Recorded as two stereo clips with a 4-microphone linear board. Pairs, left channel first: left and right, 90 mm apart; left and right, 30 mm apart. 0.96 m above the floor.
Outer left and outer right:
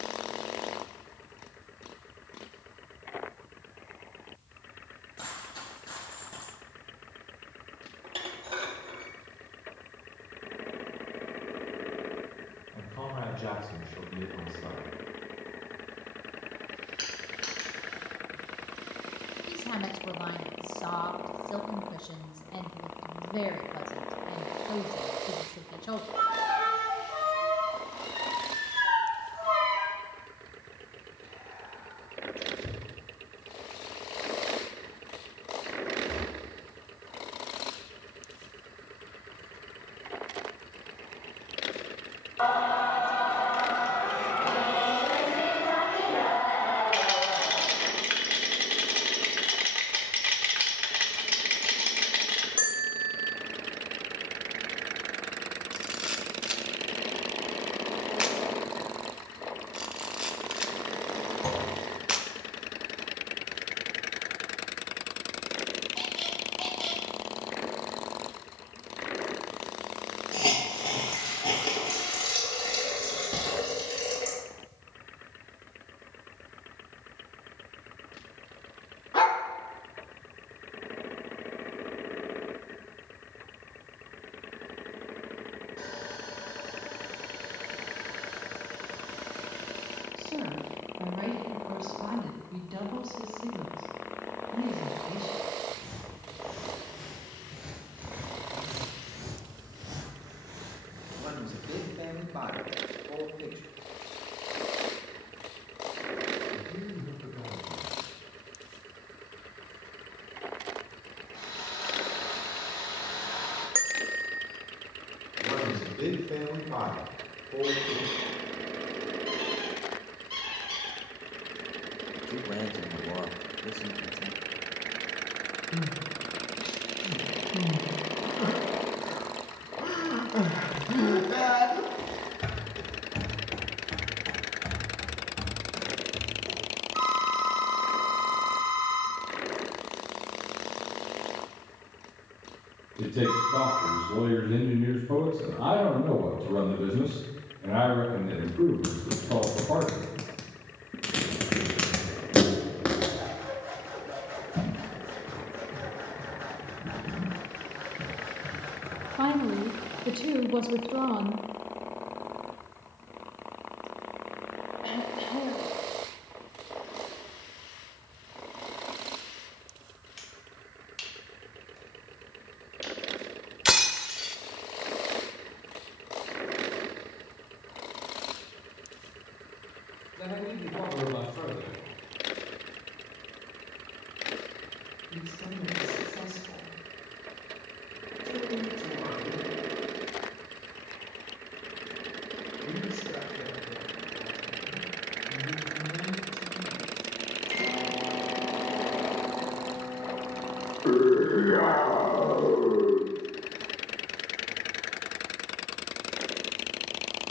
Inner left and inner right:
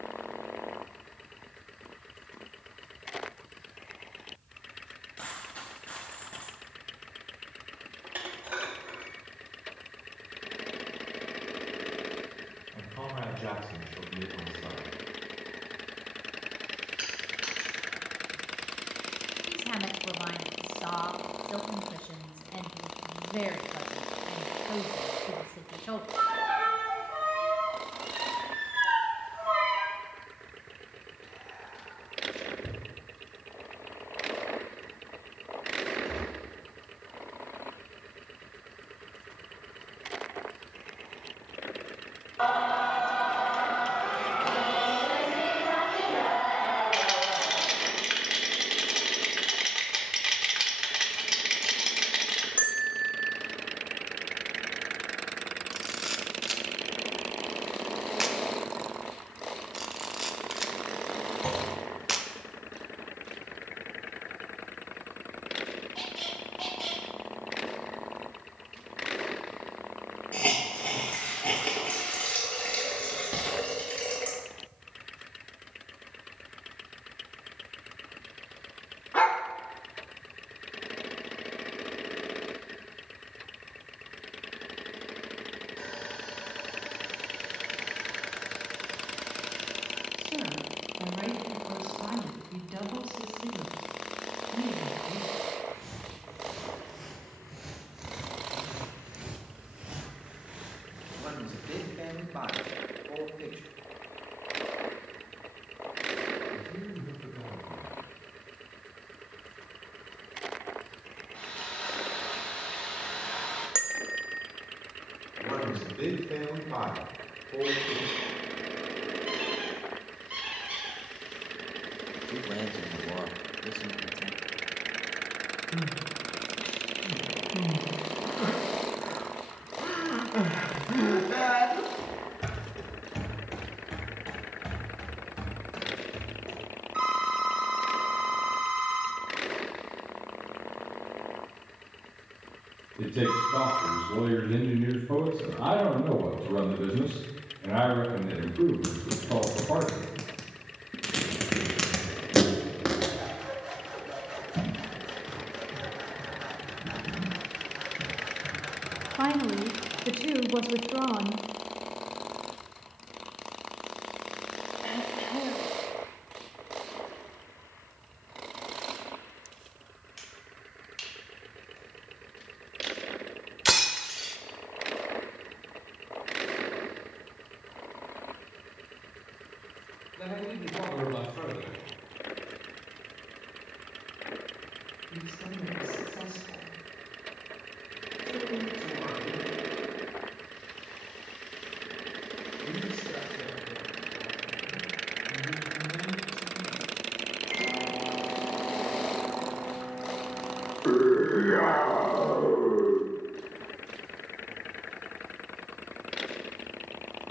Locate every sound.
5.2 s a dropped coin: 55° left (ahead or behind), 2.5 m
8.0 s dishes clattering: 90° right, 1.0 m
12.7 s a man speaking: 50° left (ahead or behind), 3 m
17.0 s crushing: 60° right (ahead or behind), 1.6 m
19.5 s a woman speaking: 50° left (ahead or behind), 0.7 m
26.1 s a violin: 80° right, 2 m
31.2 s whispering: 25° right (ahead or behind), 2 m
36.0 s a gunshot: 10° right (ahead or behind), 2 m
42.4 s singing: 25° left (ahead or behind), 1.0 m
46.9 s a rattle: 20° right (ahead or behind), 1.0 m
52.6 s a bell: 65° right (ahead or behind), 1.3 m
55.7 s a camera shutter: 10° right (ahead or behind), 0.6 m
61.4 s a clunk: 40° left (ahead or behind), 0.9 m
66.0 s a squeak: centre (ahead or behind), 1.0 m
70.3 s a hiss: 65° left (ahead or behind), 2.5 m
73.3 s a clap: 65° right (ahead or behind), 1.6 m
79.1 s a dog barking: 60° left (ahead or behind), 0.9 m
85.8 s sawing: 50° left (ahead or behind), 2.5 m
90.2 s a woman speaking: 55° right (ahead or behind), 1.5 m
95.7 s footsteps: 15° left (ahead or behind), 2 m; by 102.2 s 40° right (ahead or behind), 2.5 m
101.2 s a man speaking: 60° right (ahead or behind), 1.3 m
106.5 s a man speaking: 20° right (ahead or behind), 3 m
111.3 s sawing: 55° left (ahead or behind), 4 m
113.8 s a bell: 25° right (ahead or behind), 0.7 m
115.4 s a man speaking: 55° right (ahead or behind), 3 m
117.6 s a squeak: 70° right (ahead or behind), 3 m
122.2 s a man speaking: 30° left (ahead or behind), 0.7 m
125.7 s crying: 55° left (ahead or behind), 0.7 m
132.0 s running footsteps: 20° left (ahead or behind), 1.4 m; by 136.6 s 40° right (ahead or behind), 3 m
136.9 s a phone ringing: 40° right (ahead or behind), 3.5 m
143.0 s a man speaking: 80° right, 2.0 m
148.8 s tearing paper: 15° left (ahead or behind), 0.9 m
153.2 s scissors: 25° right (ahead or behind), 2 m
159.2 s a woman speaking: 70° right (ahead or behind), 0.6 m
164.8 s throat clearing: 65° left (ahead or behind), 0.7 m
170.2 s a finger snap: centre (ahead or behind), 1.7 m
173.7 s breaking glass: 5° right (ahead or behind), 0.6 m
180.2 s a man speaking: 55° left (ahead or behind), 2 m
185.1 s a woman speaking: 60° left (ahead or behind), 3 m
188.2 s a man speaking: 80° right, 3 m
192.6 s a man speaking: 40° left (ahead or behind), 3 m
197.5 s a microwave: 30° right (ahead or behind), 0.8 m
200.8 s a scream: 65° left (ahead or behind), 0.7 m